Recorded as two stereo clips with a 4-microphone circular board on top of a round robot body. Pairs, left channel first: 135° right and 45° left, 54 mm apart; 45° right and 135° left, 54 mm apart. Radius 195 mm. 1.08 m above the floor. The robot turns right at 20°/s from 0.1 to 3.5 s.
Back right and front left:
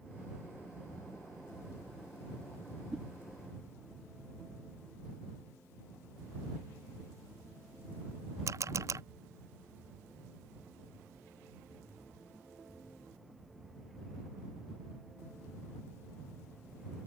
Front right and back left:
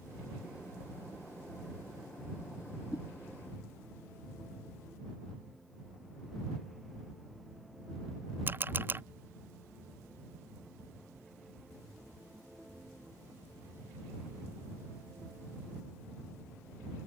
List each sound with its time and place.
2.9 s a whoosh: 35° right
8.5 s a camera shutter: 80° left